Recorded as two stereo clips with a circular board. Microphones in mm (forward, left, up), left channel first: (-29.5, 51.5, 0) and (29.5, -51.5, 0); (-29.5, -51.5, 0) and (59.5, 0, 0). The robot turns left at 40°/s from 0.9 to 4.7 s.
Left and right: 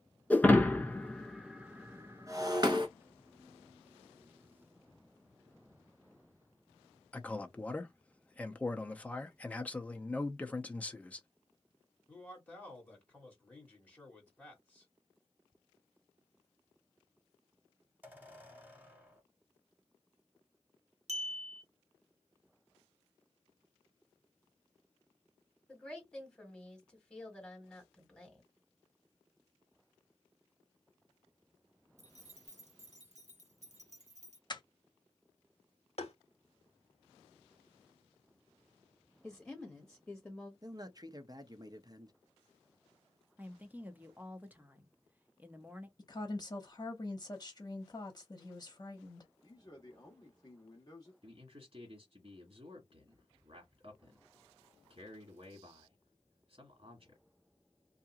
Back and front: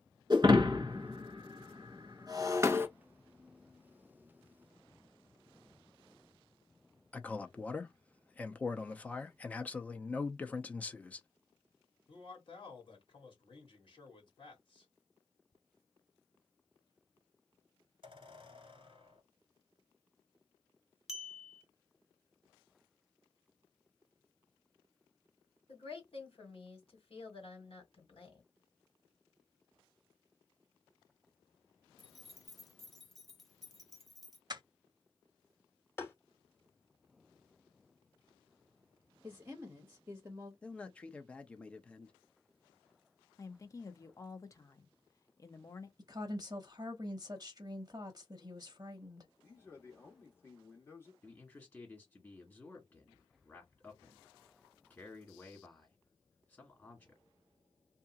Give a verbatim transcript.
I call up water and pour it on the fire, and absolutely no difference ensues. Who art thou that comest ranging Sherwood's fats? The great thing for me is to feel that I'm not to blame. His Eminence is the most... They'll not treat her bad, you may depend. I am thinking of you all the time. In the morning... He caught himself harboring such strange thoughts that he was frightened. These are the only clean windows... To be interested is to be absorbed in, wrapped up in, carried away by some object.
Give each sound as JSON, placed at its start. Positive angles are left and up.
{"t": 0.3, "sound": "breaking glass", "azimuth_deg": 50, "distance_m": 0.8}
{"t": 7.1, "sound": "a man speaking", "azimuth_deg": 170, "distance_m": 0.5}
{"t": 12.1, "sound": "a man speaking", "azimuth_deg": -165, "distance_m": 2.0}
{"t": 15.5, "sound": "a squeak", "azimuth_deg": 15, "distance_m": 1.1}
{"t": 21.1, "sound": "a clink", "azimuth_deg": -55, "distance_m": 1.0}
{"t": 25.7, "sound": "a woman speaking", "azimuth_deg": -160, "distance_m": 1.9}
{"t": 32.0, "sound": "keys jangling", "azimuth_deg": -60, "distance_m": 0.8}
{"t": 34.5, "sound": "crushing", "azimuth_deg": 70, "distance_m": 0.6}
{"t": 36.0, "sound": "tapping", "azimuth_deg": 145, "distance_m": 1.0}
{"t": 39.2, "sound": "a woman speaking", "azimuth_deg": 45, "distance_m": 1.1}
{"t": 40.6, "sound": "a man speaking", "azimuth_deg": -80, "distance_m": 0.6}
{"t": 43.4, "sound": "a woman speaking", "azimuth_deg": -125, "distance_m": 0.6}
{"t": 46.0, "sound": "a woman speaking", "azimuth_deg": 75, "distance_m": 0.8}
{"t": 49.4, "sound": "a man speaking", "azimuth_deg": 160, "distance_m": 1.4}
{"t": 51.2, "sound": "a man speaking", "azimuth_deg": -75, "distance_m": 1.9}